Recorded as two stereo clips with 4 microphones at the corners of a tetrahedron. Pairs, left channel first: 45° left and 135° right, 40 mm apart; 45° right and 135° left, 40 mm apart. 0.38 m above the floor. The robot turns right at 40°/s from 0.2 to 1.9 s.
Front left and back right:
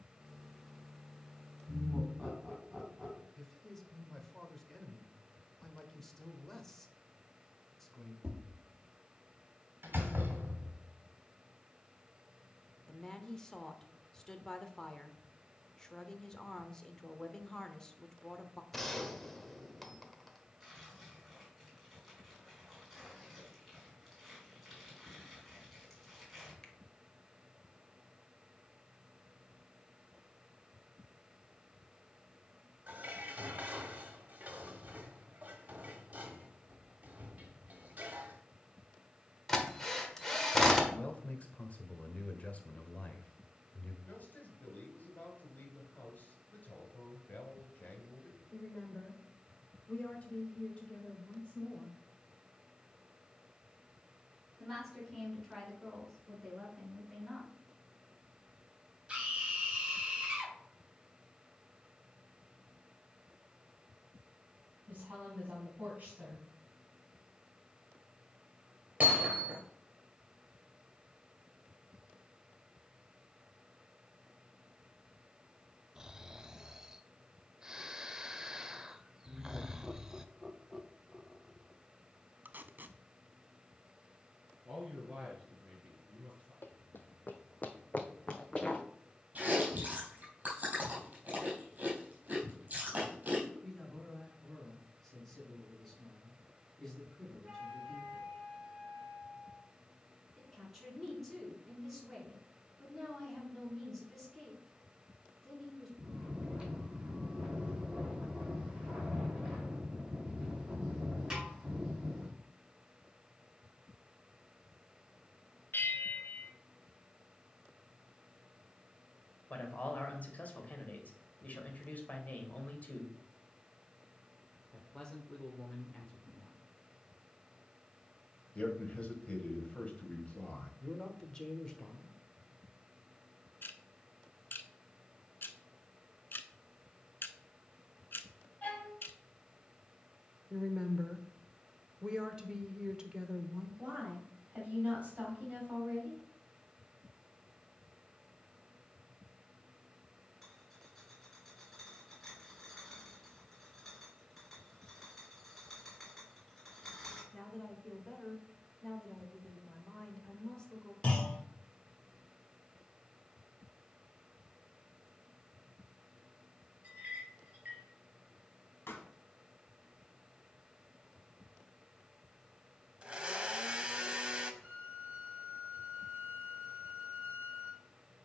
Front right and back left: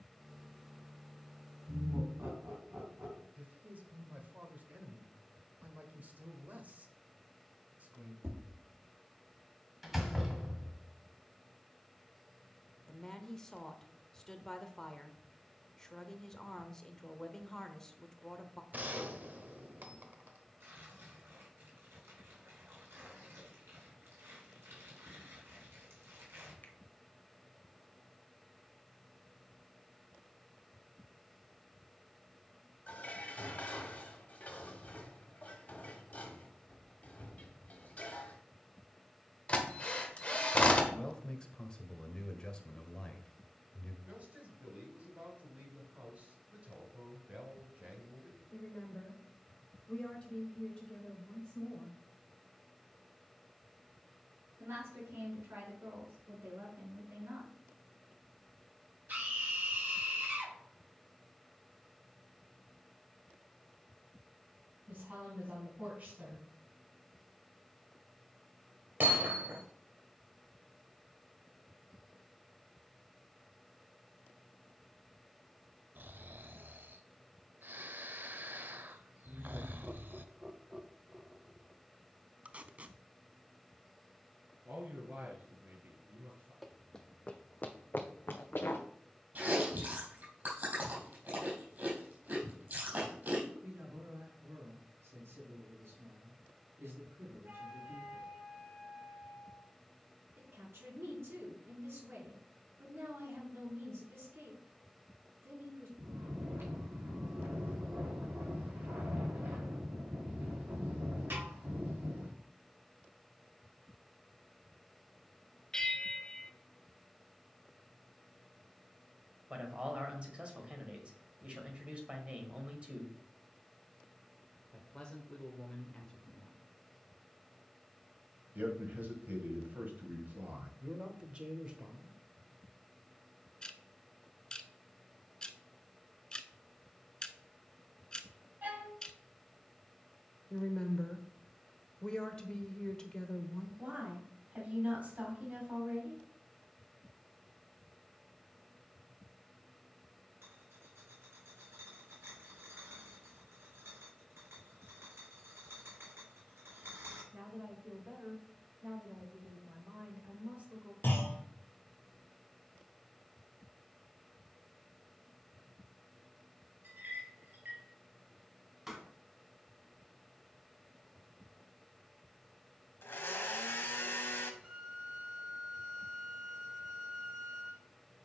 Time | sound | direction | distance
1.7 | laughter | 125° left | 4 m
3.4 | a man speaking | 125° left | 1.2 m
8.2 | tapping | 160° left | 4 m
9.8 | a door slam | 140° right | 1.8 m
12.9 | a woman speaking | 10° left | 0.8 m
18.7 | a gunshot | 130° left | 1.0 m
20.6 | tearing paper | 145° left | 3.5 m
26.6 | a finger snap | 15° right | 1.1 m
32.9 | dishes clattering | 90° right | 1.3 m
39.5 | a drill | 20° right | 1.4 m
40.9 | a man speaking | 15° left | 1.2 m
44.1 | a man speaking | 85° left | 2 m
48.5 | a woman speaking | 5° left | 1.4 m
54.6 | a woman speaking | 140° left | 4.5 m
59.1 | a scream | 165° left | 2.5 m
64.9 | a woman speaking | 175° right | 3 m
69.0 | hammering | 175° left | 3.5 m
76.0 | snoring | 155° left | 0.5 m
79.2 | laughter | 115° left | 0.8 m
82.5 | tape being pulled | 170° right | 0.6 m
84.7 | a man speaking | straight behind | 5 m
86.6 | running footsteps | 45° left | 0.7 m
89.3 | chewing | straight behind | 3.5 m
93.6 | a man speaking | 135° left | 3.5 m
97.4 | a flute | 165° left | 4.5 m
100.4 | a woman speaking | 145° left | 4 m
106.0 | snoring | 165° left | 4 m
111.3 | a snare drum | 155° left | 5 m
115.7 | a bell | 30° left | 0.8 m
119.5 | a man speaking | 80° left | 1.6 m
124.7 | a man speaking | 5° left | 1.1 m
128.6 | a man speaking | 105° left | 1.6 m
130.8 | a man speaking | 100° left | 1.1 m
133.6 | ticking | 25° left | 0.7 m
138.6 | a violin | 100° left | 1.4 m
140.5 | a woman speaking | 85° right | 1.1 m
143.8 | a woman speaking | 175° right | 2.5 m
150.4 | a rattle | 130° left | 3 m
157.3 | a woman speaking | 105° left | 1.7 m
161.0 | a clunk | 10° right | 2 m
166.8 | a clink | 175° left | 4 m
168.9 | a pop | 55° left | 1.4 m
173.0 | a blender | 70° right | 0.9 m
174.6 | a violin | 170° right | 3 m